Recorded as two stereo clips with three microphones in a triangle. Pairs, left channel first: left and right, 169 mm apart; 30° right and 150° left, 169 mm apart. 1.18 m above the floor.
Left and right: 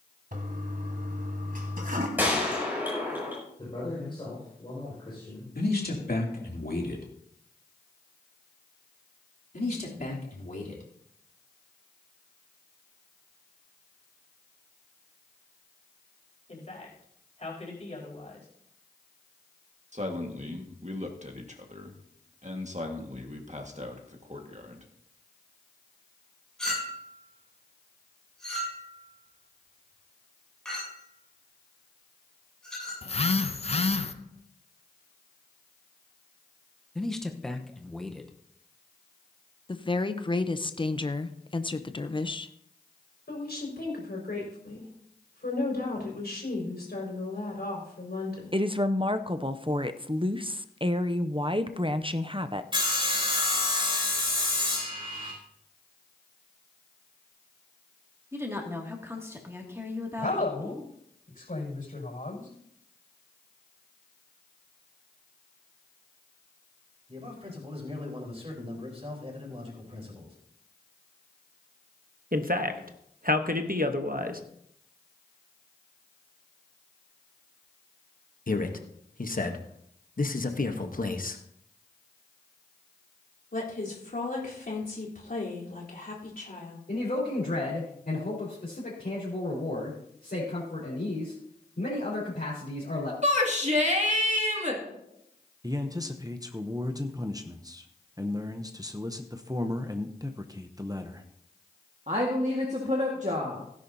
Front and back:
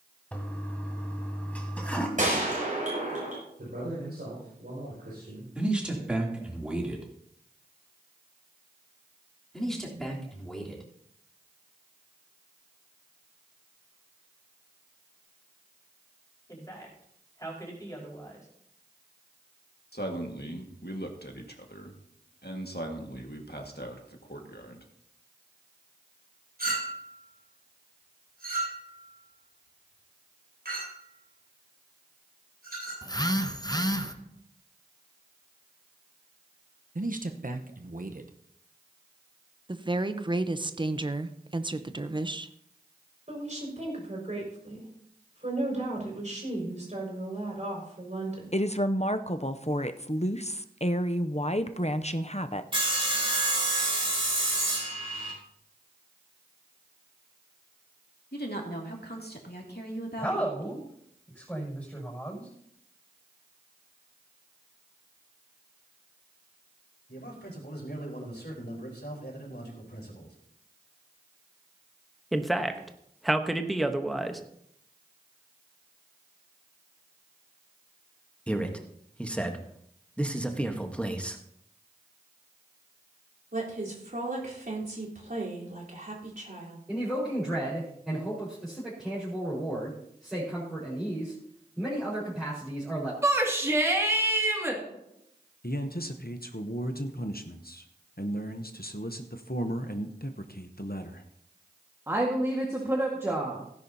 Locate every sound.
0.3 s a toilet flushing: 110° right, 1.9 m
2.2 s a gunshot: 170° right, 7.5 m
3.6 s a man speaking: 150° left, 5.5 m
5.5 s a man speaking: 65° left, 3 m
9.5 s a man speaking: 55° left, 3.5 m
16.5 s a man speaking: 40° left, 4.5 m
19.9 s a man speaking: 45° right, 1.8 m
26.6 s a clink: 175° left, 8.5 m
33.0 s a phone buzzing: 35° left, 0.6 m
37.0 s a man speaking: 175° left, 0.9 m
39.7 s a woman speaking: 115° left, 0.7 m
43.3 s a woman speaking: 105° left, 5 m
48.5 s a woman speaking: 45° right, 0.6 m
52.7 s sawing: 150° right, 4 m
58.3 s a woman speaking: 15° right, 2.5 m
60.2 s a woman speaking: 50° left, 6 m
67.1 s a man speaking: 35° right, 4.5 m
72.3 s a man speaking: 120° right, 1.0 m
78.5 s a man speaking: 55° left, 1.1 m
83.5 s a woman speaking: 120° left, 3.5 m
86.9 s a man speaking: 60° left, 4.5 m
93.2 s a shout: 135° right, 2.5 m
95.6 s a man speaking: 25° right, 0.8 m
102.1 s a woman speaking: 135° right, 1.7 m